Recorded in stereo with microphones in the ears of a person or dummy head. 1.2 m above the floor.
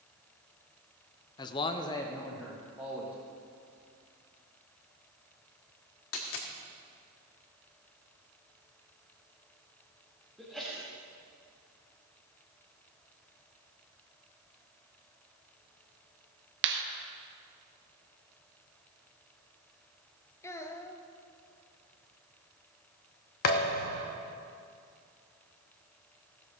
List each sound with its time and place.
1.4 s a man speaking: 25° left (ahead or behind), 0.7 m; by 3.1 s centre (ahead or behind), 1.9 m
6.1 s a dropped coin: 70° left (ahead or behind), 1.5 m
10.4 s a sneeze: centre (ahead or behind), 1.5 m
16.6 s a clap: 65° right (ahead or behind), 1.0 m
20.4 s a child speaking: 15° left (ahead or behind), 1.1 m
23.4 s a thud: 45° left (ahead or behind), 0.9 m